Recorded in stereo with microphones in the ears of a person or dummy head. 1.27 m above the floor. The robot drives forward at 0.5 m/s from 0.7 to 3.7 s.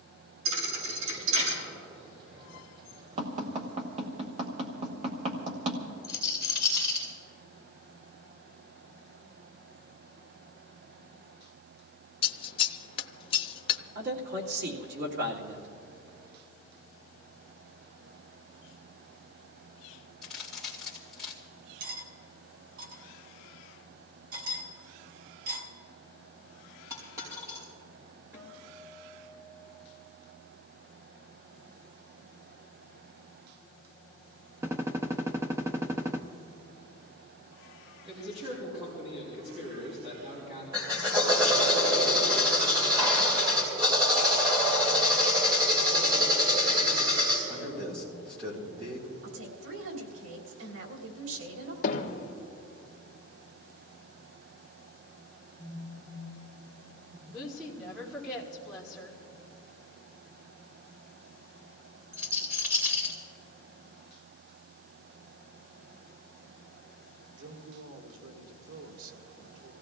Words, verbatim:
I don't quite see what you are driving at. It is a charitable company of conspirators that Nargan... Under this stood a big... I'll take three hundred cakes, and that will give them shade and a hole. Lucy never forgets, bless her.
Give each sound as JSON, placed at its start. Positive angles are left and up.
{"t": 0.5, "sound": "a thud", "side_deg": -70, "distance_m": 6.0}
{"t": 3.2, "sound": "tapping", "side_deg": -45, "distance_m": 1.6}
{"t": 6.0, "sound": "a rattle", "side_deg": -5, "distance_m": 5.5}
{"t": 12.2, "sound": "scissors", "side_deg": 30, "distance_m": 0.6}
{"t": 13.9, "sound": "a man speaking", "side_deg": -60, "distance_m": 2.5}
{"t": 20.2, "sound": "a crack", "side_deg": 0, "distance_m": 3.0}
{"t": 21.8, "sound": "cutlery clinking", "side_deg": -60, "distance_m": 1.5}
{"t": 26.9, "sound": "a dropped coin", "side_deg": -20, "distance_m": 5.0}
{"t": 28.3, "sound": "a guitar", "side_deg": -10, "distance_m": 3.5}
{"t": 34.6, "sound": "a gunshot", "side_deg": -15, "distance_m": 0.6}
{"t": 38.0, "sound": "a man speaking", "side_deg": -30, "distance_m": 5.5}
{"t": 40.7, "sound": "a drill", "side_deg": -25, "distance_m": 4.0}
{"t": 47.5, "sound": "a man speaking", "side_deg": -25, "distance_m": 3.0}
{"t": 49.2, "sound": "a woman speaking", "side_deg": -85, "distance_m": 3.0}
{"t": 51.8, "sound": "hammering", "side_deg": 50, "distance_m": 1.4}
{"t": 55.6, "sound": "a phone buzzing", "side_deg": 0, "distance_m": 3.5}
{"t": 57.3, "sound": "a woman speaking", "side_deg": 0, "distance_m": 3.0}
{"t": 62.1, "sound": "a rattle", "side_deg": -15, "distance_m": 2.5}
{"t": 67.4, "sound": "a man speaking", "side_deg": -80, "distance_m": 1.6}